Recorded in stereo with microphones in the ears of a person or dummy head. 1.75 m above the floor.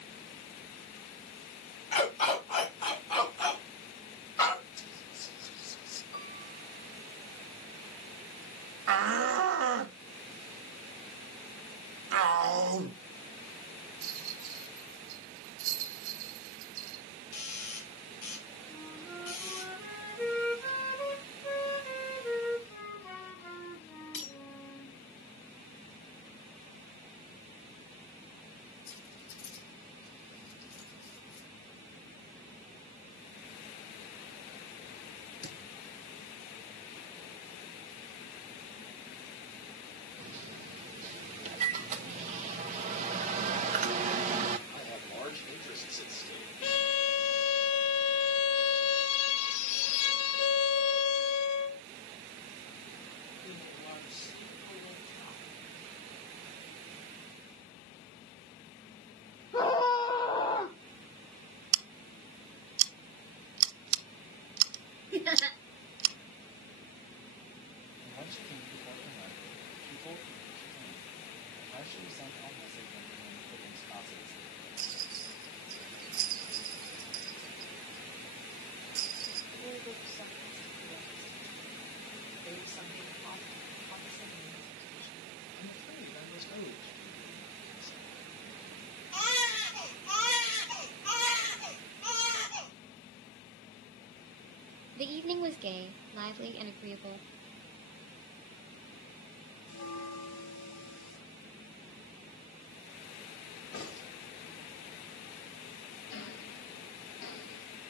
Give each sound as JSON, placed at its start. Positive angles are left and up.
{"t": 1.9, "sound": "a dog barking", "side_deg": 40, "distance_m": 2.5}
{"t": 4.8, "sound": "whispering", "side_deg": 80, "distance_m": 0.8}
{"t": 6.1, "sound": "a piano", "side_deg": 40, "distance_m": 6.5}
{"t": 8.9, "sound": "a shout", "side_deg": -70, "distance_m": 1.1}
{"t": 14.0, "sound": "a rattle", "side_deg": -75, "distance_m": 1.0}
{"t": 17.3, "sound": "a doorbell", "side_deg": 45, "distance_m": 4.0}
{"t": 18.7, "sound": "a flute", "side_deg": 10, "distance_m": 6.0}
{"t": 24.1, "sound": "breaking glass", "side_deg": 35, "distance_m": 8.0}
{"t": 28.9, "sound": "keys jangling", "side_deg": 65, "distance_m": 2.0}
{"t": 35.4, "sound": "a thud", "side_deg": 50, "distance_m": 5.5}
{"t": 40.2, "sound": "a microwave", "side_deg": -40, "distance_m": 1.1}
{"t": 44.7, "sound": "a man speaking", "side_deg": 20, "distance_m": 7.5}
{"t": 46.6, "sound": "a violin", "side_deg": 75, "distance_m": 0.6}
{"t": 53.4, "sound": "a woman speaking", "side_deg": 30, "distance_m": 6.0}
{"t": 59.5, "sound": "a scream", "side_deg": 25, "distance_m": 1.4}
{"t": 61.7, "sound": "scissors", "side_deg": -65, "distance_m": 0.7}
{"t": 65.1, "sound": "laughter", "side_deg": -10, "distance_m": 1.0}
{"t": 68.0, "sound": "a man speaking", "side_deg": 15, "distance_m": 6.5}
{"t": 74.8, "sound": "a rattle", "side_deg": -50, "distance_m": 0.5}
{"t": 79.5, "sound": "a woman speaking", "side_deg": 10, "distance_m": 6.0}
{"t": 85.6, "sound": "a man speaking", "side_deg": 50, "distance_m": 3.0}
{"t": 89.1, "sound": "a baby crying", "side_deg": 5, "distance_m": 6.0}
{"t": 95.0, "sound": "a woman speaking", "side_deg": -45, "distance_m": 0.8}
{"t": 99.7, "sound": "a bell", "side_deg": 75, "distance_m": 3.0}
{"t": 103.7, "sound": "a door slam", "side_deg": 65, "distance_m": 4.0}
{"t": 106.1, "sound": "ticking", "side_deg": 70, "distance_m": 1.5}